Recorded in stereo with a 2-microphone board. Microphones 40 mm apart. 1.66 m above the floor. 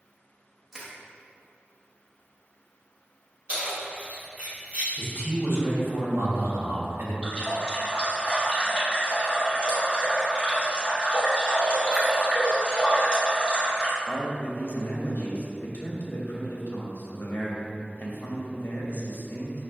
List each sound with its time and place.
0.7 s crushing: 10° right (ahead or behind), 0.8 m
3.5 s keys jangling: 35° right (ahead or behind), 2.0 m
5.0 s a man speaking: 65° right (ahead or behind), 1.1 m
7.2 s a running tap: 20° left (ahead or behind), 1.2 m
14.1 s a man speaking: 50° left (ahead or behind), 0.7 m